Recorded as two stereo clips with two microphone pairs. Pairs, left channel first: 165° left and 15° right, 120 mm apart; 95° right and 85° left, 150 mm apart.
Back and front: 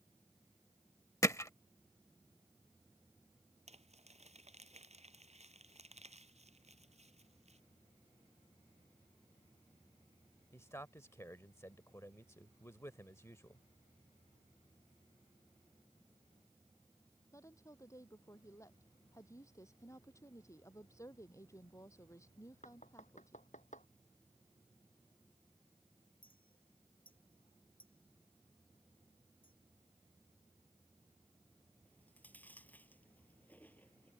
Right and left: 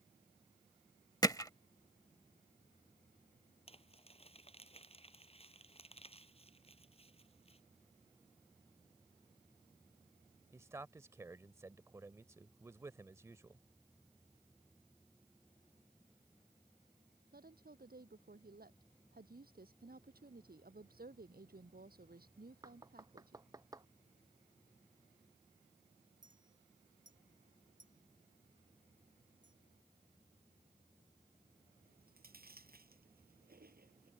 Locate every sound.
1.2 s hammering: 145° right
3.7 s crumpling: 45° right
10.5 s a man speaking: 135° left
17.3 s a woman speaking: 100° left
22.6 s knocking: 155° left
26.2 s a clink: 120° left
31.9 s chewing: 90° left